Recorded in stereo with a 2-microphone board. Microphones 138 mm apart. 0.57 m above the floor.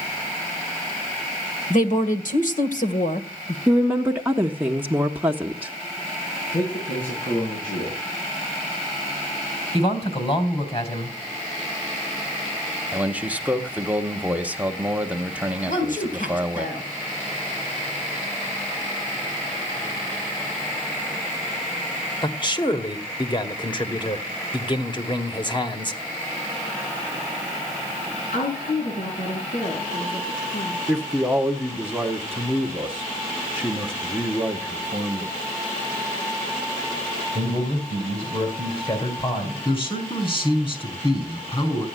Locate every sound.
1.7 s a woman speaking: 70° left (ahead or behind), 2 m
3.7 s a woman speaking: 10° right (ahead or behind), 1.0 m
6.5 s a man speaking: 75° left (ahead or behind), 8.5 m
9.7 s a man speaking: 45° left (ahead or behind), 4 m
12.9 s a man speaking: 10° right (ahead or behind), 1.2 m
15.7 s a woman speaking: 75° left (ahead or behind), 6 m
22.2 s a man speaking: 35° left (ahead or behind), 1.7 m
28.3 s a woman speaking: 75° left (ahead or behind), 7.5 m
30.9 s a man speaking: centre (ahead or behind), 1.7 m
37.4 s a man speaking: 40° left (ahead or behind), 4 m
39.6 s a man speaking: 35° left (ahead or behind), 6 m